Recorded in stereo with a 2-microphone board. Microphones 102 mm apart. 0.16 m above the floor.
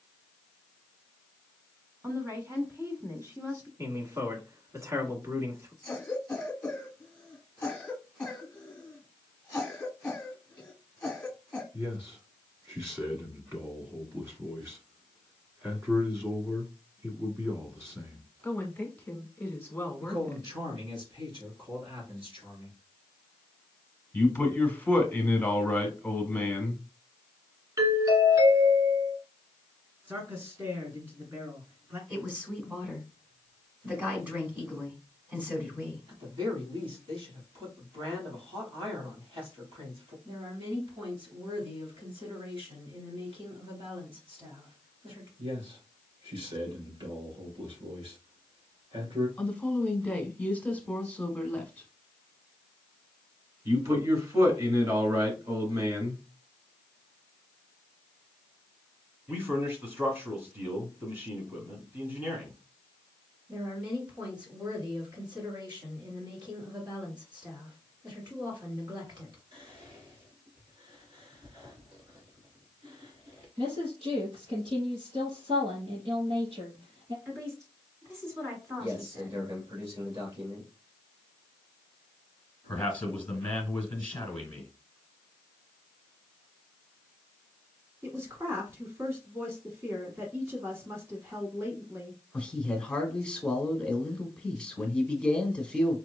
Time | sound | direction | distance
2.0 | a woman speaking | 25° right (ahead or behind) | 1.2 m
3.8 | a man speaking | 30° right (ahead or behind) | 1.2 m
5.8 | a cough | 10° left (ahead or behind) | 1.4 m
11.7 | a man speaking | 25° right (ahead or behind) | 1.4 m
18.4 | a woman speaking | 20° left (ahead or behind) | 1.4 m
20.0 | a man speaking | 60° right (ahead or behind) | 3 m
24.1 | a man speaking | 20° left (ahead or behind) | 1.0 m
27.8 | a doorbell | 40° right (ahead or behind) | 2 m
30.1 | a man speaking | 25° right (ahead or behind) | 2.0 m
32.1 | a woman speaking | 15° right (ahead or behind) | 1.7 m
36.1 | a woman speaking | 65° right (ahead or behind) | 3.5 m
40.2 | a woman speaking | 60° right (ahead or behind) | 2.5 m
45.4 | a man speaking | 60° right (ahead or behind) | 3 m
49.4 | a woman speaking | 15° left (ahead or behind) | 1.1 m
53.6 | a man speaking | 30° right (ahead or behind) | 1.8 m
59.3 | a man speaking | 20° right (ahead or behind) | 1.7 m
63.5 | a woman speaking | 45° right (ahead or behind) | 2 m
69.5 | whispering | 55° right (ahead or behind) | 2.5 m
73.6 | a woman speaking | 55° right (ahead or behind) | 3 m
77.2 | a woman speaking | 25° right (ahead or behind) | 1.8 m
78.8 | a man speaking | 60° right (ahead or behind) | 2 m
82.7 | a man speaking | 15° left (ahead or behind) | 1.1 m
88.0 | a woman speaking | 25° right (ahead or behind) | 1.3 m
92.3 | a man speaking | 10° left (ahead or behind) | 1.1 m